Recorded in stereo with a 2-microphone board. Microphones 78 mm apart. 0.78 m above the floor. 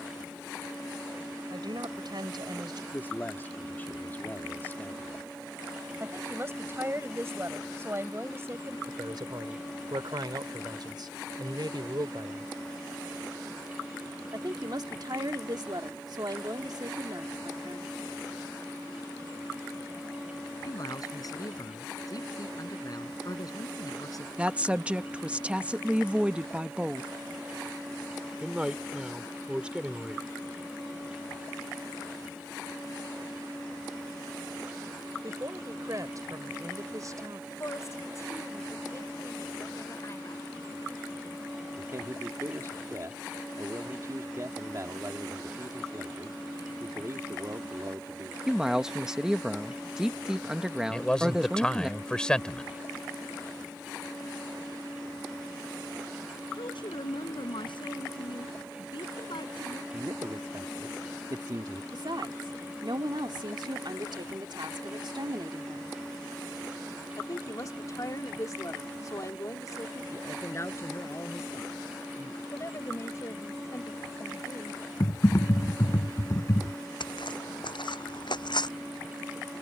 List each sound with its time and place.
1.5 s a woman speaking: 65° right (ahead or behind)
2.9 s a man speaking: 25° left (ahead or behind)
6.0 s a woman speaking: 35° right (ahead or behind)
8.9 s a man speaking: 65° right (ahead or behind)
14.3 s a woman speaking: 55° right (ahead or behind)
20.6 s a man speaking: 50° left (ahead or behind)
24.4 s a woman speaking: 15° right (ahead or behind)
28.4 s a man speaking: 10° right (ahead or behind)
35.2 s a woman speaking: 45° right (ahead or behind)
37.5 s a woman speaking: 35° left (ahead or behind)
41.8 s a man speaking: 40° right (ahead or behind)
48.5 s a man speaking: 10° right (ahead or behind)
50.9 s a man speaking: 10° left (ahead or behind)
56.5 s a woman speaking: 85° left
59.9 s a man speaking: 55° right (ahead or behind)
61.9 s a woman speaking: 65° right (ahead or behind)
67.2 s a woman speaking: 45° left (ahead or behind)
70.1 s a man speaking: 35° left (ahead or behind)
72.5 s a woman speaking: 40° left (ahead or behind)
75.0 s typing on a keyboard: 40° left (ahead or behind)
77.0 s footsteps: 75° left (ahead or behind); by 78.7 s 65° left (ahead or behind)